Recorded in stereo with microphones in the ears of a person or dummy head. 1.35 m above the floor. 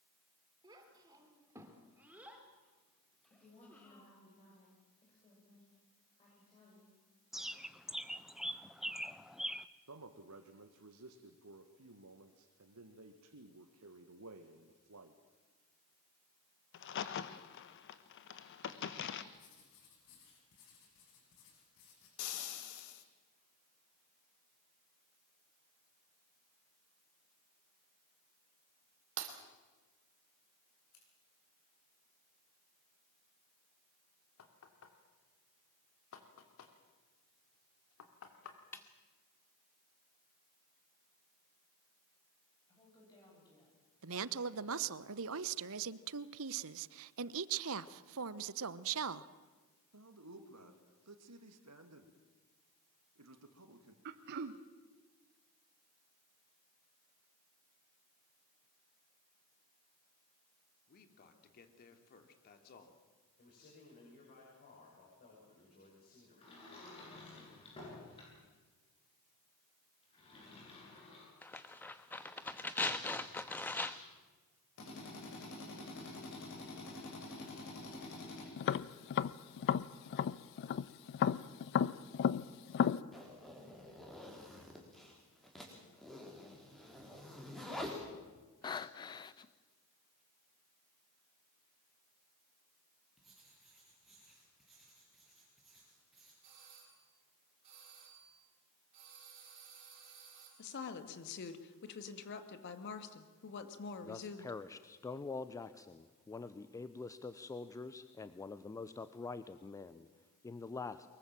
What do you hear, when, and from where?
0.6 s a child speaking: 25° right (ahead or behind), 3 m; by 4.1 s 10° left (ahead or behind), 3 m
3.3 s a woman speaking: 30° left (ahead or behind), 8 m
7.3 s a bird: centre (ahead or behind), 0.6 m
9.9 s a man speaking: 70° right (ahead or behind), 1.6 m
16.7 s a crack: 65° left (ahead or behind), 1.3 m
19.3 s writing: 70° left (ahead or behind), 6 m
22.2 s frying: 75° left (ahead or behind), 2.0 m
29.2 s breaking glass: 65° right (ahead or behind), 3 m
30.9 s scissors: 85° left, 8.5 m
34.4 s knocking: 75° left (ahead or behind), 3 m
38.7 s a snare drum: 10° left (ahead or behind), 1.5 m
42.7 s a woman speaking: 20° left (ahead or behind), 9.5 m
44.0 s a woman speaking: 75° right (ahead or behind), 1.0 m
49.9 s a man speaking: 80° right, 2.5 m
54.0 s throat clearing: 50° right (ahead or behind), 0.9 m
60.9 s a man speaking: 45° left (ahead or behind), 3 m
63.4 s a man speaking: 50° left (ahead or behind), 7 m
66.4 s a sliding door: 25° left (ahead or behind), 10 m
71.4 s tearing paper: 5° left (ahead or behind), 0.9 m
74.8 s a drill: 75° left (ahead or behind), 7.5 m
78.6 s tapping: 55° left (ahead or behind), 0.8 m
83.1 s a zipper: centre (ahead or behind), 4 m
88.6 s breathing: 25° left (ahead or behind), 0.7 m
93.2 s writing: 5° right (ahead or behind), 9 m
96.4 s a doorbell: 35° right (ahead or behind), 10 m
100.6 s a woman speaking: 55° left (ahead or behind), 2 m
104.0 s a man speaking: 15° left (ahead or behind), 0.8 m